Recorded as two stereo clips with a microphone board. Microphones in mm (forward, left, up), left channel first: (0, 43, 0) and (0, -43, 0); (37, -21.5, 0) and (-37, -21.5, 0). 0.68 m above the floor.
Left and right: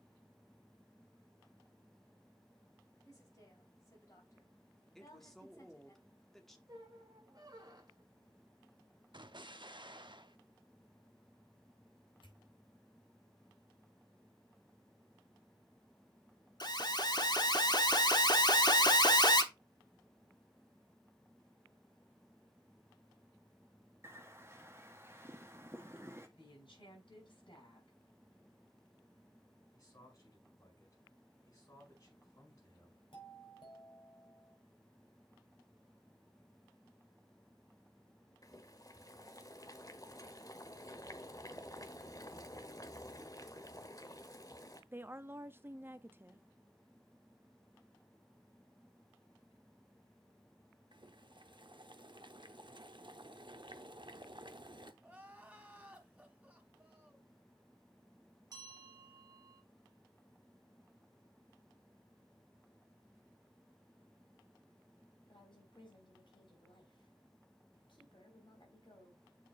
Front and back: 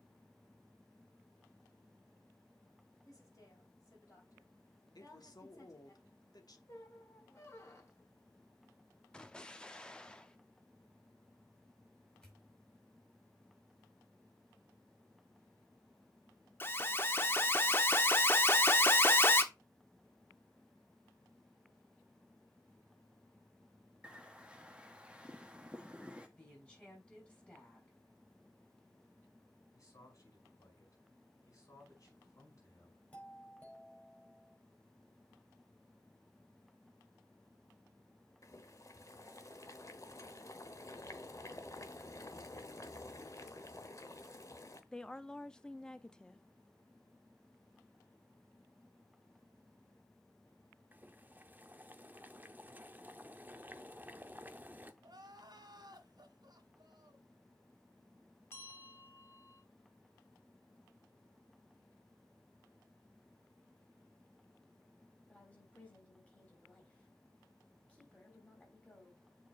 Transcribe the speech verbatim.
Missus Dale, said the doctor. It Belle was so old that she... The enchanted stab. He saw she didn't like it. He saw that she clung to him. They are largely negative. But I was imprisoned in the cage of life. Keeper did not let me go.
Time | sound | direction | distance
3.0 | a woman speaking | 40° left | 5.5 m
5.0 | a woman speaking | 5° left | 1.3 m
6.7 | a squeak | 50° right | 2.5 m
9.1 | an explosion | 80° right | 0.7 m
12.2 | a pop | 75° left | 3.5 m
16.6 | an alarm | 55° left | 0.9 m
24.0 | a bird | 115° right | 1.1 m
26.3 | a woman speaking | 70° left | 5 m
29.7 | a man speaking | 45° left | 5.5 m
33.1 | a doorbell | 70° left | 4.5 m
38.4 | boiling | 45° left | 0.9 m
44.9 | a woman speaking | 70° right | 0.6 m
50.9 | boiling | 115° right | 0.7 m
55.0 | crying | 160° right | 1.4 m
58.5 | a bell | 55° right | 1.8 m
65.3 | a woman speaking | 70° left | 4 m